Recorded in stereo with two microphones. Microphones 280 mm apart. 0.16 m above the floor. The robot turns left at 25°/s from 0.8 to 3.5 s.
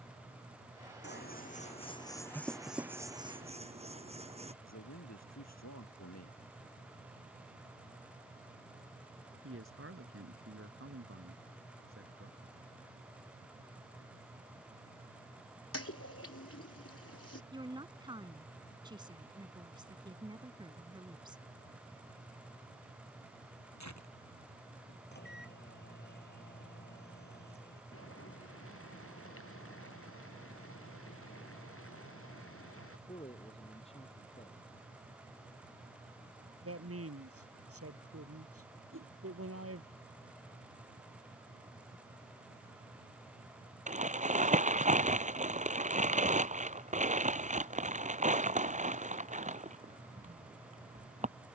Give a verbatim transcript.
The wind is too strong for me. "He is Harlequin, who you're hunting," said Hook. "You're not kind," she said in a voice that he had never heard on her lips. Truly, it was an enchanted tale. "That means," said Prudence, "that when I've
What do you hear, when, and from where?
1.0 s scissors: 40° left; by 4.5 s 20° right
4.6 s a man speaking: 70° left (ahead or behind)
9.4 s a man speaking: 50° right (ahead or behind)
15.7 s a toilet flushing: 55° left (ahead or behind)
17.5 s a woman speaking: 15° right (ahead or behind)
23.8 s tearing paper: 75° left (ahead or behind)
25.1 s a microwave: 35° left (ahead or behind)
27.9 s boiling: 50° left (ahead or behind)
33.1 s a man speaking: 20° left (ahead or behind)
36.6 s a man speaking: 55° right (ahead or behind)
38.9 s a whoosh: 50° right (ahead or behind)
43.9 s crumpling: 25° right (ahead or behind)